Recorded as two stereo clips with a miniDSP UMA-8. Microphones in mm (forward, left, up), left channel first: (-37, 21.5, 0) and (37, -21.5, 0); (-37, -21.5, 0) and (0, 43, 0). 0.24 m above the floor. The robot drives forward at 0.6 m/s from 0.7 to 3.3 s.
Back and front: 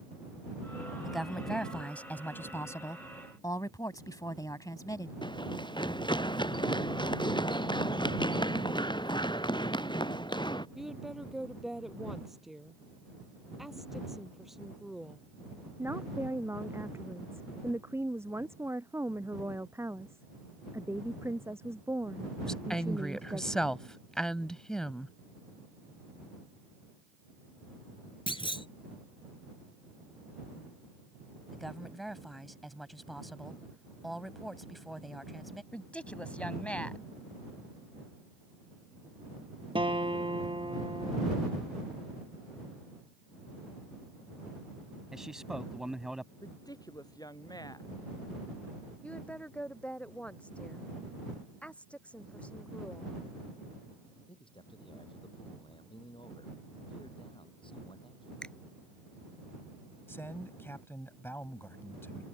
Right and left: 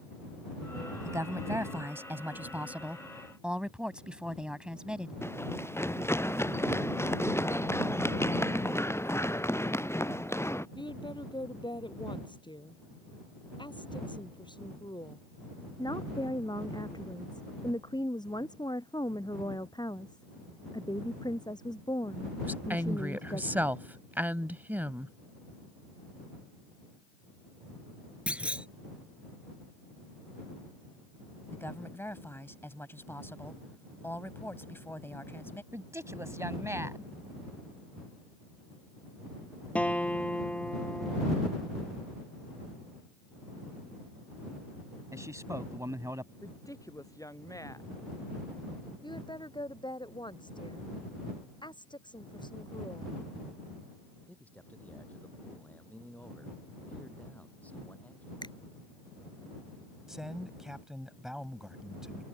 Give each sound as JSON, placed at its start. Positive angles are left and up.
{"t": 1.1, "sound": "a woman speaking", "azimuth_deg": 55}
{"t": 5.2, "sound": "running footsteps", "azimuth_deg": 180}
{"t": 10.8, "sound": "a woman speaking", "azimuth_deg": -115}
{"t": 15.8, "sound": "a woman speaking", "azimuth_deg": -90}
{"t": 22.4, "sound": "a woman speaking", "azimuth_deg": 75}
{"t": 28.3, "sound": "a clunk", "azimuth_deg": 135}
{"t": 31.5, "sound": "a woman speaking", "azimuth_deg": -120}
{"t": 35.7, "sound": "a woman speaking", "azimuth_deg": 80}
{"t": 39.8, "sound": "a guitar", "azimuth_deg": -45}
{"t": 45.1, "sound": "a man speaking", "azimuth_deg": 50}
{"t": 46.4, "sound": "a woman speaking", "azimuth_deg": -165}
{"t": 49.0, "sound": "a woman speaking", "azimuth_deg": -135}
{"t": 54.3, "sound": "a man speaking", "azimuth_deg": 170}
{"t": 58.4, "sound": "a finger snap", "azimuth_deg": -130}
{"t": 60.1, "sound": "a man speaking", "azimuth_deg": 135}